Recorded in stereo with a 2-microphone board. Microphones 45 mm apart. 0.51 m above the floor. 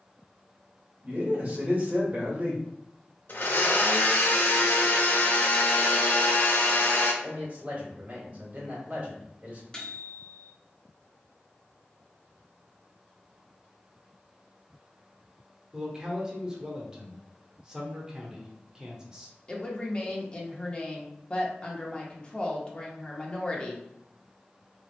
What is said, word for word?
Yes, it is said badly. Only its legend remains, and in that legend, it is... The locality was Wellington, Sumner County, Kansas. It would remain in her name, but under my control during her minority.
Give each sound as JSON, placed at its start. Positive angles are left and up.
{"t": 1.0, "sound": "a man speaking", "side_deg": -40, "distance_m": 1.3}
{"t": 3.3, "sound": "a blender", "side_deg": 50, "distance_m": 0.6}
{"t": 7.2, "sound": "a man speaking", "side_deg": -40, "distance_m": 1.5}
{"t": 9.7, "sound": "a microwave", "side_deg": 20, "distance_m": 0.7}
{"t": 15.7, "sound": "a man speaking", "side_deg": -15, "distance_m": 0.9}
{"t": 19.5, "sound": "a woman speaking", "side_deg": 25, "distance_m": 0.7}